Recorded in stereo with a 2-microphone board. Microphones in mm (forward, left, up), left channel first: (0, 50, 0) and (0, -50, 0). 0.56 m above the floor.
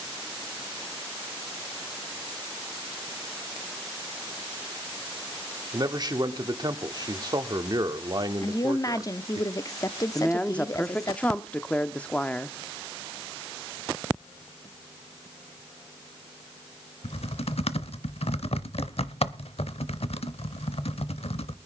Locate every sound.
5.7 s a man speaking: 40° right (ahead or behind), 1.1 m
8.4 s a woman speaking: 35° left (ahead or behind), 0.7 m
10.2 s a man speaking: 15° left (ahead or behind), 0.7 m
17.0 s typing on a keyboard: 75° left (ahead or behind), 0.6 m